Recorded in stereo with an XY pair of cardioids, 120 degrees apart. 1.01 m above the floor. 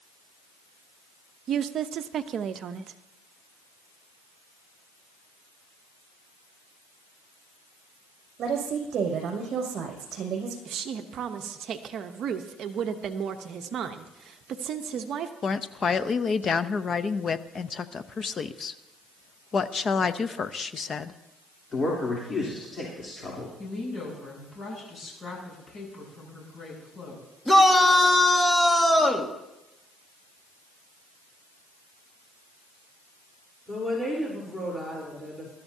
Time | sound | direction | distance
1.5 | a woman speaking | 50° right | 0.8 m
8.4 | a woman speaking | 55° right | 6 m
10.7 | a woman speaking | 55° right | 0.8 m
15.4 | a woman speaking | 35° left | 0.6 m
21.7 | a man speaking | 35° left | 3 m
23.6 | a woman speaking | 45° left | 7.5 m
27.5 | a shout | 10° left | 1.7 m
33.7 | a woman speaking | straight ahead | 3.5 m